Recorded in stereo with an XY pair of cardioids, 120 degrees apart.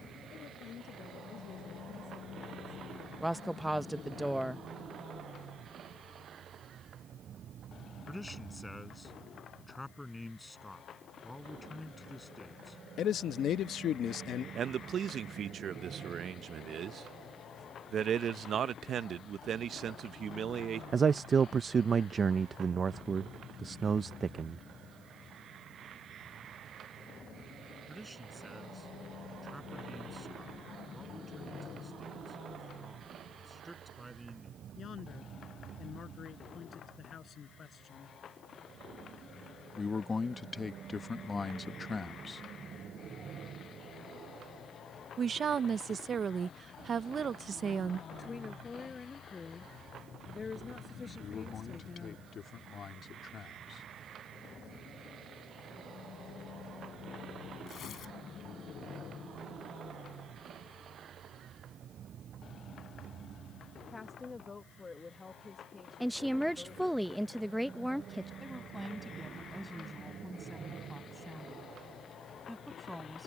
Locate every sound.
0.3 s a woman speaking: 60° left; by 3.1 s 55° left
3.2 s a woman speaking: 5° right
8.1 s a man speaking: 15° left
13.0 s a man speaking: 60° left
14.6 s a man speaking: 45° right
20.9 s a man speaking: 30° right
27.9 s a man speaking: 10° right
34.8 s a man speaking: 45° left
39.8 s a man speaking: 30° left
45.2 s a woman speaking: 35° right
48.1 s a woman speaking: 30° left
51.2 s a man speaking: 50° left
57.7 s tearing paper: 55° left
63.9 s a woman speaking: 30° left
66.0 s a woman speaking: 5° left
68.4 s a woman speaking: 5° left